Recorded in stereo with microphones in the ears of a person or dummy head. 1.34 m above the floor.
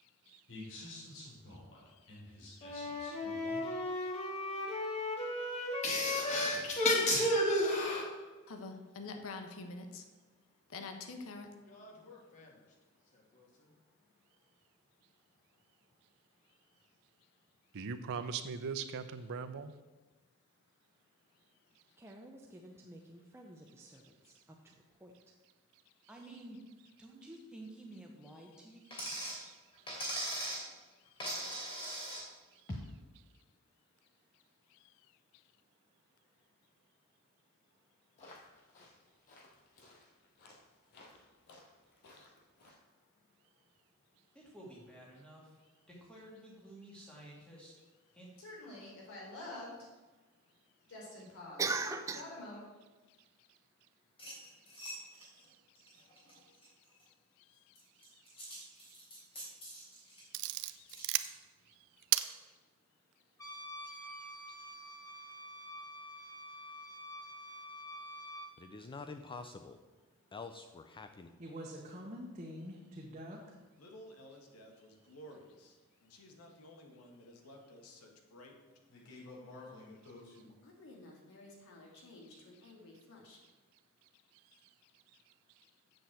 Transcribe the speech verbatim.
The existence of God and his essence are one. Cover and let brown a few minutes. Then add two carrots. God's work vanished, said Wilson. Do you promise me this, Captain Bramble? Carol was given to making friends of his servants, up to a point. I mean, don't you think he may have lied to you? It will be bad enough, declared the gloomy scientist. And certainly, if I loved Destin Pod. It is not impossible, else were happiness. It was a common thing to duck. Little Ella's death was glorious, and she is not the only one that has left us such bright. They gave up marveling at those who. Oddly enough, Mary's pallor changed to an angry flush.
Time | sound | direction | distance
0.5 | a man speaking | 70° left (ahead or behind) | 4 m
2.6 | a flute | 35° left (ahead or behind) | 2.0 m
5.8 | a sneeze | 40° left (ahead or behind) | 3 m
8.5 | a woman speaking | 80° left | 1.4 m
11.7 | a man speaking | 45° left (ahead or behind) | 3 m
17.7 | a man speaking | 65° right (ahead or behind) | 0.7 m
22.0 | a woman speaking | 15° right (ahead or behind) | 0.7 m
26.1 | a woman speaking | 5° right (ahead or behind) | 1.6 m
28.9 | a dropped coin | 25° left (ahead or behind) | 2.5 m
32.7 | a thud | 15° left (ahead or behind) | 1.2 m
38.2 | footsteps | 40° left (ahead or behind) | 3.5 m
44.4 | a man speaking | 5° left (ahead or behind) | 2.5 m
48.4 | a woman speaking | 75° left (ahead or behind) | 4 m
51.6 | a cough | 15° right (ahead or behind) | 0.9 m
54.2 | cutlery clinking | 30° left (ahead or behind) | 3.5 m
60.3 | a camera shutter | 65° right (ahead or behind) | 0.6 m
63.4 | a trumpet | 20° left (ahead or behind) | 1.8 m
68.6 | a man speaking | 25° left (ahead or behind) | 0.6 m
71.4 | a woman speaking | 35° right (ahead or behind) | 1.4 m
73.8 | a man speaking | 85° left | 2 m
78.9 | a man speaking | 70° left (ahead or behind) | 4.5 m
80.6 | a woman speaking | 70° left (ahead or behind) | 2.5 m